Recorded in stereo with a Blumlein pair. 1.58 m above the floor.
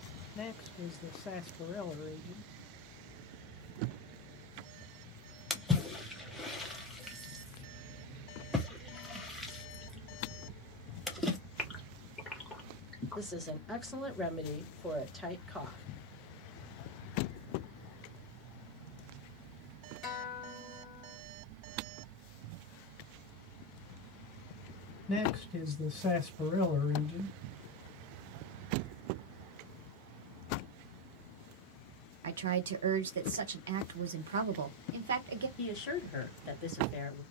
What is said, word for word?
Next is the sarsaparilla region. This is an excellent remedy for a tight cough. Next is the sarsaparilla region. I tried to urge that such an act was improbable. In fact, Agithyia assured her that this affair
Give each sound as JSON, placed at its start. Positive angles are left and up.
{"t": 0.3, "sound": "a man speaking", "azimuth_deg": 25, "distance_m": 0.5}
{"t": 5.5, "sound": "a splash", "azimuth_deg": 0, "distance_m": 0.8}
{"t": 11.6, "sound": "a gasp", "azimuth_deg": 15, "distance_m": 1.3}
{"t": 13.2, "sound": "a woman speaking", "azimuth_deg": 0, "distance_m": 1.3}
{"t": 20.0, "sound": "a guitar", "azimuth_deg": 25, "distance_m": 1.3}
{"t": 25.1, "sound": "a man speaking", "azimuth_deg": 25, "distance_m": 1.7}
{"t": 32.2, "sound": "a woman speaking", "azimuth_deg": -65, "distance_m": 0.8}
{"t": 35.6, "sound": "a woman speaking", "azimuth_deg": 40, "distance_m": 1.5}